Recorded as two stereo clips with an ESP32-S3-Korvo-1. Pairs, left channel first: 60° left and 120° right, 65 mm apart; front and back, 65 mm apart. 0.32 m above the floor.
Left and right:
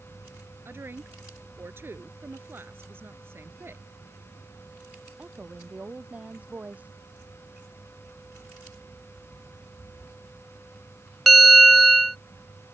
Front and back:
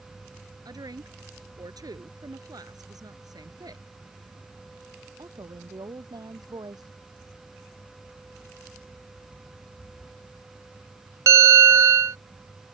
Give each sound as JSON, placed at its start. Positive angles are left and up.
{"t": 0.7, "sound": "a woman speaking", "azimuth_deg": -175}
{"t": 5.2, "sound": "a woman speaking", "azimuth_deg": 170}
{"t": 11.3, "sound": "a bell", "azimuth_deg": 150}